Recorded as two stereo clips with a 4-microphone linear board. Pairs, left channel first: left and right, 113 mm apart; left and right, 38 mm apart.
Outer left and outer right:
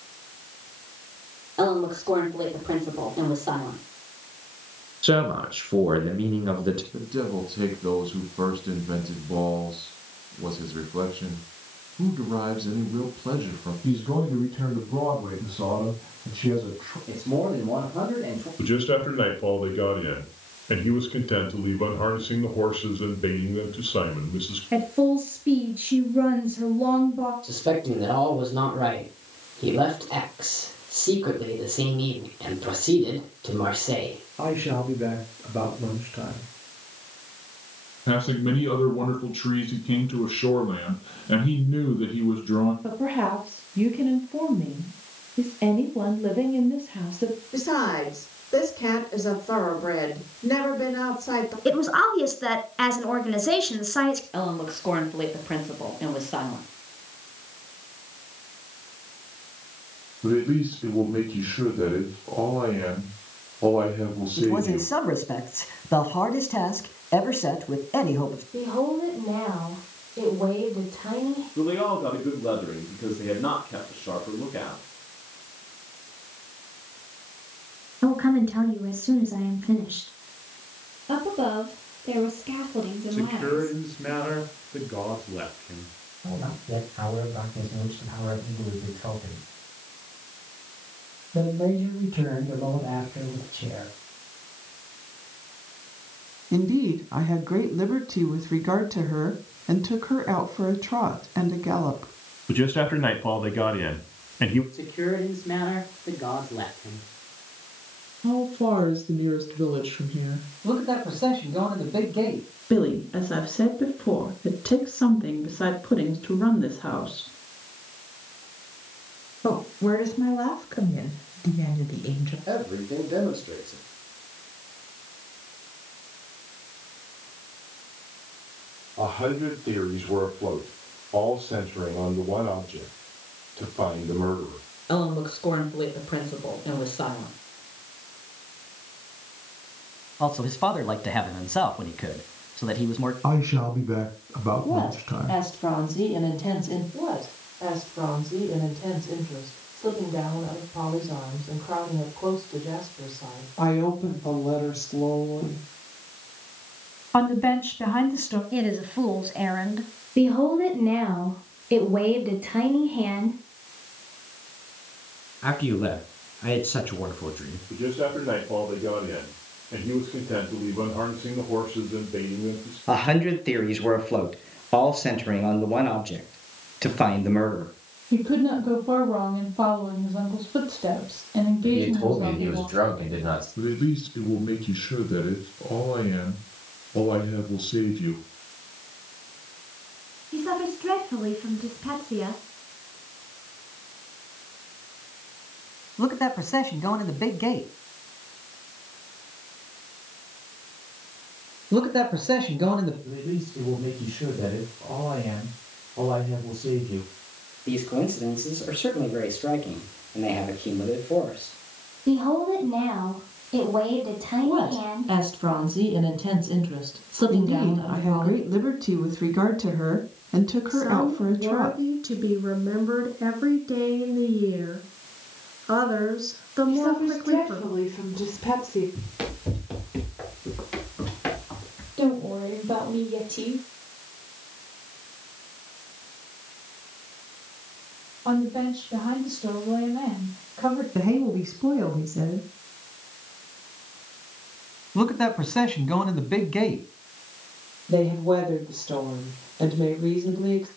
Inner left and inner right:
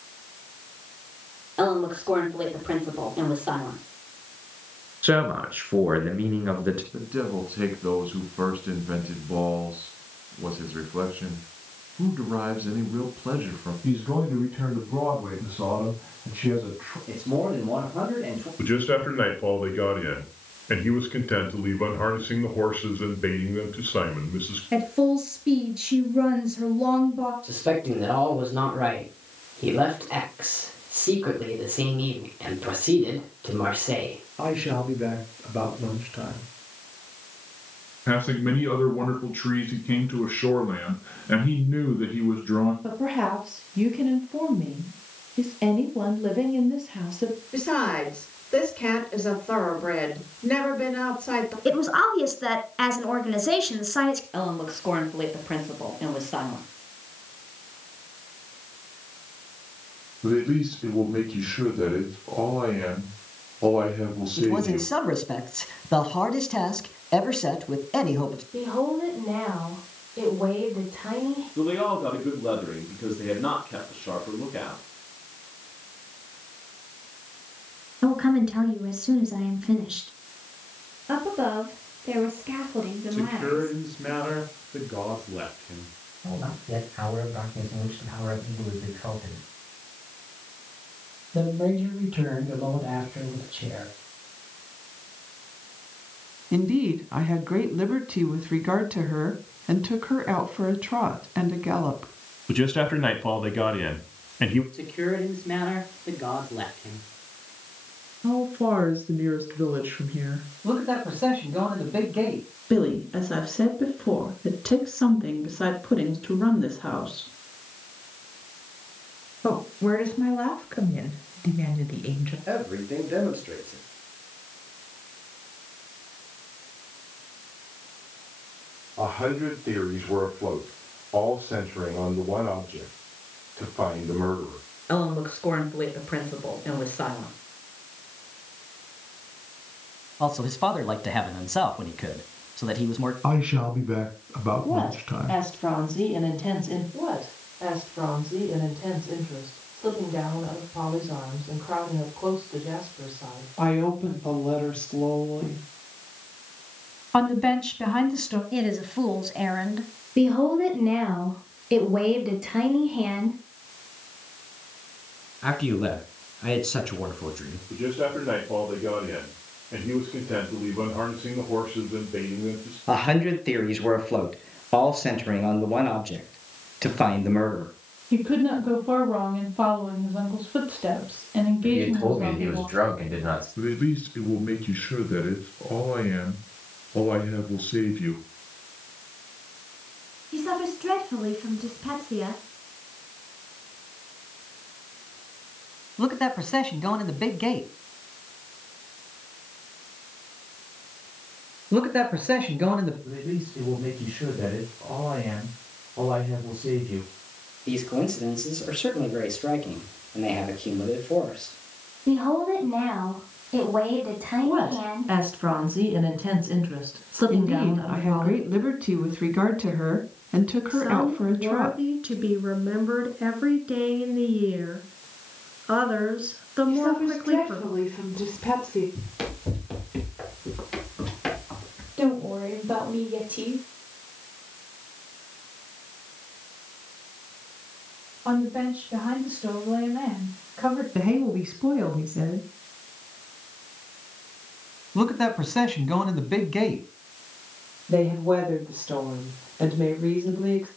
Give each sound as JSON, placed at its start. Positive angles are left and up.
{"t": 1.6, "sound": "a woman speaking", "side_deg": -40, "distance_m": 6.0}
{"t": 5.0, "sound": "a man speaking", "side_deg": -55, "distance_m": 2.5}
{"t": 6.9, "sound": "a man speaking", "side_deg": -50, "distance_m": 2.5}
{"t": 13.8, "sound": "a man speaking", "side_deg": -50, "distance_m": 8.5}
{"t": 17.1, "sound": "a man speaking", "side_deg": -30, "distance_m": 5.0}
{"t": 18.6, "sound": "a man speaking", "side_deg": 60, "distance_m": 3.0}
{"t": 24.7, "sound": "a woman speaking", "side_deg": -15, "distance_m": 3.5}
{"t": 27.4, "sound": "a man speaking", "side_deg": -50, "distance_m": 6.5}
{"t": 34.4, "sound": "a man speaking", "side_deg": -25, "distance_m": 4.0}
{"t": 38.1, "sound": "a man speaking", "side_deg": 65, "distance_m": 2.0}
{"t": 42.8, "sound": "a woman speaking", "side_deg": -15, "distance_m": 3.5}
{"t": 47.5, "sound": "a woman speaking", "side_deg": 30, "distance_m": 4.0}
{"t": 51.6, "sound": "a woman speaking", "side_deg": 0, "distance_m": 2.0}
{"t": 54.3, "sound": "a woman speaking", "side_deg": -5, "distance_m": 3.5}
{"t": 60.2, "sound": "a man speaking", "side_deg": -15, "distance_m": 6.0}
{"t": 64.4, "sound": "a man speaking", "side_deg": 20, "distance_m": 1.5}
{"t": 68.5, "sound": "a woman speaking", "side_deg": -35, "distance_m": 7.5}
{"t": 71.6, "sound": "a man speaking", "side_deg": 25, "distance_m": 3.5}
{"t": 78.0, "sound": "a woman speaking", "side_deg": -20, "distance_m": 3.0}
{"t": 81.1, "sound": "a woman speaking", "side_deg": -65, "distance_m": 3.5}
{"t": 83.1, "sound": "a man speaking", "side_deg": 5, "distance_m": 3.0}
{"t": 86.2, "sound": "a man speaking", "side_deg": -45, "distance_m": 9.0}
{"t": 91.3, "sound": "a man speaking", "side_deg": -30, "distance_m": 7.5}
{"t": 96.5, "sound": "a woman speaking", "side_deg": -35, "distance_m": 1.3}
{"t": 102.5, "sound": "a man speaking", "side_deg": 20, "distance_m": 1.2}
{"t": 104.7, "sound": "a man speaking", "side_deg": 30, "distance_m": 4.0}
{"t": 108.2, "sound": "a woman speaking", "side_deg": -65, "distance_m": 2.5}
{"t": 110.6, "sound": "a man speaking", "side_deg": -45, "distance_m": 8.0}
{"t": 112.7, "sound": "a woman speaking", "side_deg": 10, "distance_m": 3.0}
{"t": 119.4, "sound": "a woman speaking", "side_deg": 35, "distance_m": 2.5}
{"t": 122.5, "sound": "a man speaking", "side_deg": -45, "distance_m": 4.0}
{"t": 129.0, "sound": "a man speaking", "side_deg": -70, "distance_m": 6.5}
{"t": 134.9, "sound": "a woman speaking", "side_deg": 55, "distance_m": 3.0}
{"t": 140.2, "sound": "a man speaking", "side_deg": 10, "distance_m": 1.0}
{"t": 143.2, "sound": "a man speaking", "side_deg": -30, "distance_m": 1.6}
{"t": 144.7, "sound": "a woman speaking", "side_deg": 25, "distance_m": 4.5}
{"t": 146.9, "sound": "a woman speaking", "side_deg": -35, "distance_m": 7.5}
{"t": 153.6, "sound": "a woman speaking", "side_deg": 30, "distance_m": 3.5}
{"t": 157.1, "sound": "a woman speaking", "side_deg": 20, "distance_m": 1.4}
{"t": 158.5, "sound": "a woman speaking", "side_deg": -15, "distance_m": 1.1}
{"t": 160.2, "sound": "a woman speaking", "side_deg": -15, "distance_m": 3.5}
{"t": 165.4, "sound": "a man speaking", "side_deg": 20, "distance_m": 1.8}
{"t": 167.7, "sound": "a man speaking", "side_deg": -30, "distance_m": 6.0}
{"t": 172.9, "sound": "a man speaking", "side_deg": 0, "distance_m": 3.0}
{"t": 178.1, "sound": "a woman speaking", "side_deg": -40, "distance_m": 5.0}
{"t": 181.6, "sound": "a man speaking", "side_deg": -50, "distance_m": 8.5}
{"t": 183.6, "sound": "a man speaking", "side_deg": 50, "distance_m": 2.5}
{"t": 190.3, "sound": "a woman speaking", "side_deg": -15, "distance_m": 2.5}
{"t": 196.0, "sound": "a man speaking", "side_deg": 25, "distance_m": 1.1}
{"t": 201.7, "sound": "a man speaking", "side_deg": -45, "distance_m": 2.5}
{"t": 203.0, "sound": "a man speaking", "side_deg": -40, "distance_m": 6.5}
{"t": 207.7, "sound": "a man speaking", "side_deg": 15, "distance_m": 4.5}
{"t": 212.1, "sound": "a woman speaking", "side_deg": -55, "distance_m": 7.0}
{"t": 214.4, "sound": "a woman speaking", "side_deg": -55, "distance_m": 2.5}
{"t": 217.3, "sound": "a woman speaking", "side_deg": -35, "distance_m": 2.0}
{"t": 220.7, "sound": "a woman speaking", "side_deg": -35, "distance_m": 2.0}
{"t": 226.7, "sound": "a woman speaking", "side_deg": 45, "distance_m": 3.5}
{"t": 228.9, "sound": "running footsteps", "side_deg": -15, "distance_m": 5.5}
{"t": 232.0, "sound": "a woman speaking", "side_deg": -50, "distance_m": 6.0}
{"t": 238.2, "sound": "a woman speaking", "side_deg": -45, "distance_m": 8.0}
{"t": 240.9, "sound": "a woman speaking", "side_deg": -30, "distance_m": 1.4}
{"t": 244.9, "sound": "a man speaking", "side_deg": 5, "distance_m": 1.2}
{"t": 247.9, "sound": "a woman speaking", "side_deg": -50, "distance_m": 7.5}